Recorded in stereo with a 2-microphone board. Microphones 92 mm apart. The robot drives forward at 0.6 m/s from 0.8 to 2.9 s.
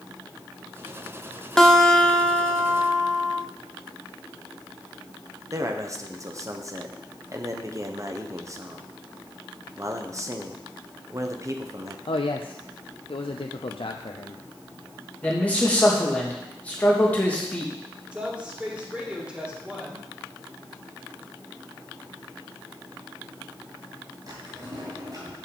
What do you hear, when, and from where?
1.6 s a guitar: 5° left (ahead or behind), 0.8 m
5.5 s a man speaking: 35° right (ahead or behind), 1.1 m
12.1 s a man speaking: 70° left (ahead or behind), 0.5 m
15.2 s a man speaking: 15° left (ahead or behind), 3 m
18.1 s a woman speaking: 10° right (ahead or behind), 2 m
24.3 s a drawer: 40° right (ahead or behind), 3 m